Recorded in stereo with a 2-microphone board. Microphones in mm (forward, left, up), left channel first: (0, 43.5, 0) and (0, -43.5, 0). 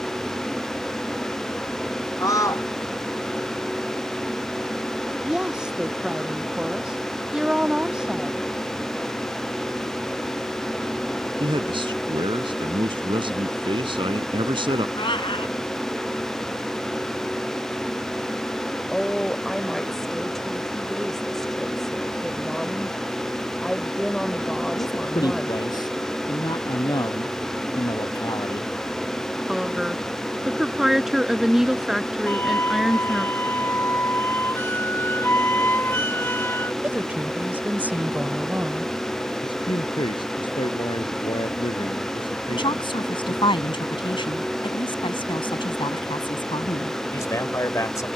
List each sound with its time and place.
2.2 s a scream: 40° left (ahead or behind)
5.2 s a woman speaking: 10° right (ahead or behind)
11.4 s a man speaking: 70° right (ahead or behind)
15.0 s a cat meowing: 70° left (ahead or behind)
18.9 s a woman speaking: 5° left (ahead or behind)
24.8 s a man speaking: 50° left (ahead or behind)
29.5 s a woman speaking: 5° right (ahead or behind)
32.3 s a flute: 25° left (ahead or behind)
36.8 s a woman speaking: 20° right (ahead or behind)
39.4 s a man speaking: 65° left (ahead or behind)
42.5 s a woman speaking: 70° left (ahead or behind)
47.1 s a man speaking: 35° left (ahead or behind)